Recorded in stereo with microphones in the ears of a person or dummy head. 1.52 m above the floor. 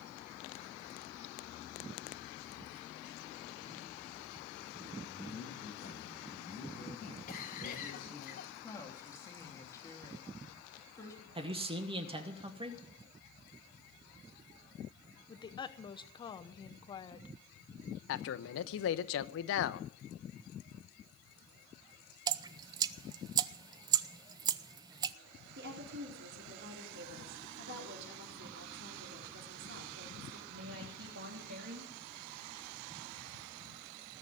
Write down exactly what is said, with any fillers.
Have you seen the intendant, Humphrey? With the utmost calm, he inquired. After a minute, he laid it gently down. The opportunities of the wine tables, about which Humphrey had was himself. May I keep on, Harry?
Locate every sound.
5.1 s a man speaking: 35° left (ahead or behind), 8 m
7.3 s a cough: 50° left (ahead or behind), 3 m
8.6 s a woman speaking: 20° left (ahead or behind), 2.5 m
11.3 s a man speaking: 35° right (ahead or behind), 1.3 m
15.3 s a woman speaking: 20° left (ahead or behind), 0.9 m
18.1 s a man speaking: 70° left (ahead or behind), 0.9 m
22.3 s dripping: 20° right (ahead or behind), 0.5 m
25.6 s a woman speaking: 65° right (ahead or behind), 4.5 m
30.5 s a woman speaking: 70° right (ahead or behind), 2.5 m